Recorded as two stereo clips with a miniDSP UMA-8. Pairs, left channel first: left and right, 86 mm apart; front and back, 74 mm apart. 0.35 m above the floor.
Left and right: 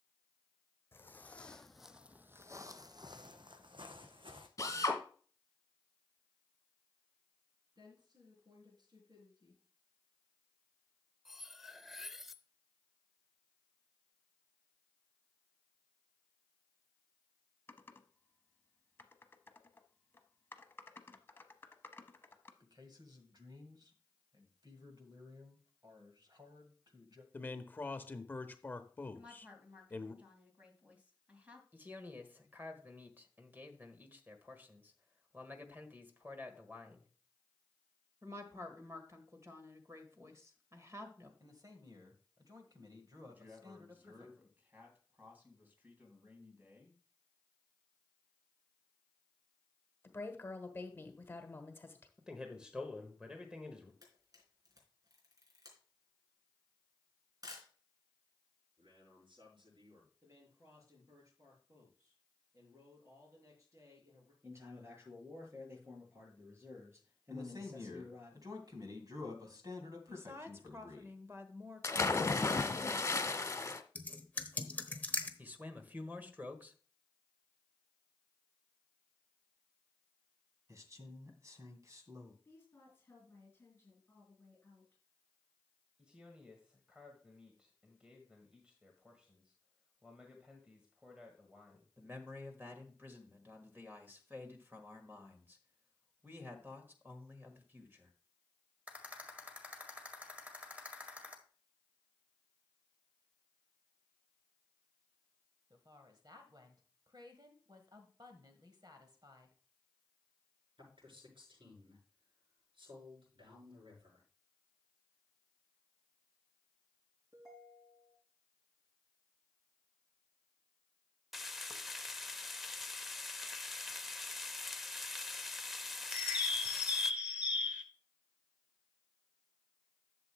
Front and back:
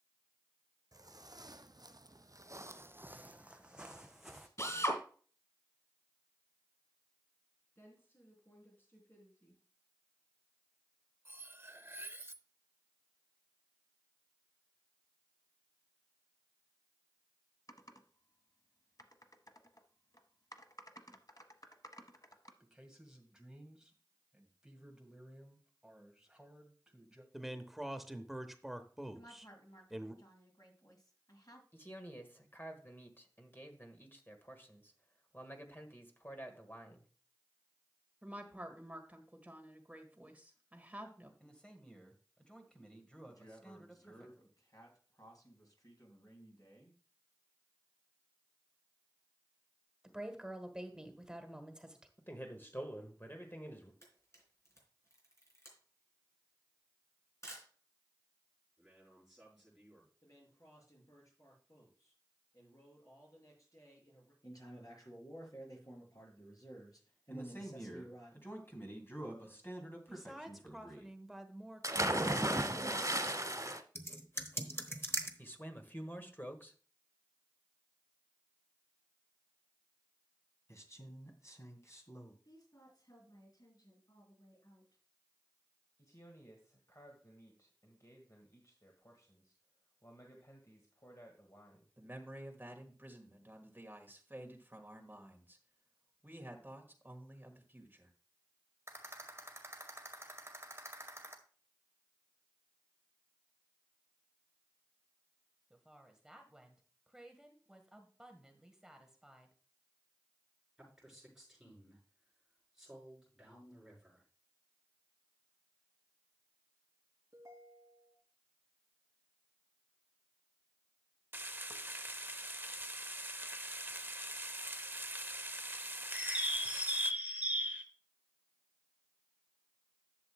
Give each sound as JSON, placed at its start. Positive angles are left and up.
{"t": 0.9, "sound": "footsteps", "azimuth_deg": 150, "distance_m": 1.0}
{"t": 4.6, "sound": "a drill", "azimuth_deg": 40, "distance_m": 2.5}
{"t": 7.8, "sound": "a woman speaking", "azimuth_deg": -60, "distance_m": 3.5}
{"t": 11.2, "sound": "cutlery clinking", "azimuth_deg": -175, "distance_m": 0.5}
{"t": 17.7, "sound": "typing on a keyboard", "azimuth_deg": 25, "distance_m": 0.9}
{"t": 22.6, "sound": "a man speaking", "azimuth_deg": -100, "distance_m": 2.0}
{"t": 27.3, "sound": "a man speaking", "azimuth_deg": 95, "distance_m": 0.8}
{"t": 29.1, "sound": "a woman speaking", "azimuth_deg": -20, "distance_m": 2.5}
{"t": 31.7, "sound": "a man speaking", "azimuth_deg": -40, "distance_m": 1.5}
{"t": 38.2, "sound": "a woman speaking", "azimuth_deg": -120, "distance_m": 1.6}
{"t": 41.4, "sound": "a man speaking", "azimuth_deg": -75, "distance_m": 1.8}
{"t": 43.3, "sound": "a man speaking", "azimuth_deg": -25, "distance_m": 3.0}
{"t": 50.0, "sound": "a woman speaking", "azimuth_deg": 110, "distance_m": 1.4}
{"t": 52.2, "sound": "a man speaking", "azimuth_deg": -20, "distance_m": 1.2}
{"t": 54.0, "sound": "a camera shutter", "azimuth_deg": -50, "distance_m": 4.0}
{"t": 58.8, "sound": "a man speaking", "azimuth_deg": -95, "distance_m": 6.0}
{"t": 60.2, "sound": "a man speaking", "azimuth_deg": -40, "distance_m": 6.0}
{"t": 64.4, "sound": "a man speaking", "azimuth_deg": -35, "distance_m": 5.5}
{"t": 67.3, "sound": "a man speaking", "azimuth_deg": -55, "distance_m": 3.0}
{"t": 70.1, "sound": "a woman speaking", "azimuth_deg": -95, "distance_m": 1.0}
{"t": 71.8, "sound": "a splash", "azimuth_deg": 145, "distance_m": 1.0}
{"t": 74.0, "sound": "typing on a keyboard", "azimuth_deg": 30, "distance_m": 1.1}
{"t": 75.4, "sound": "a man speaking", "azimuth_deg": -35, "distance_m": 1.3}
{"t": 80.7, "sound": "a man speaking", "azimuth_deg": -45, "distance_m": 2.0}
{"t": 82.5, "sound": "a woman speaking", "azimuth_deg": 25, "distance_m": 4.5}
{"t": 86.0, "sound": "a man speaking", "azimuth_deg": -15, "distance_m": 1.6}
{"t": 92.0, "sound": "a man speaking", "azimuth_deg": -140, "distance_m": 1.6}
{"t": 98.9, "sound": "a rattle", "azimuth_deg": -155, "distance_m": 1.9}
{"t": 105.7, "sound": "a woman speaking", "azimuth_deg": -100, "distance_m": 1.3}
{"t": 110.8, "sound": "a man speaking", "azimuth_deg": -95, "distance_m": 6.0}
{"t": 117.3, "sound": "a ringtone", "azimuth_deg": -135, "distance_m": 3.0}
{"t": 121.3, "sound": "frying", "azimuth_deg": -175, "distance_m": 0.7}
{"t": 126.1, "sound": "a bird", "azimuth_deg": -145, "distance_m": 1.2}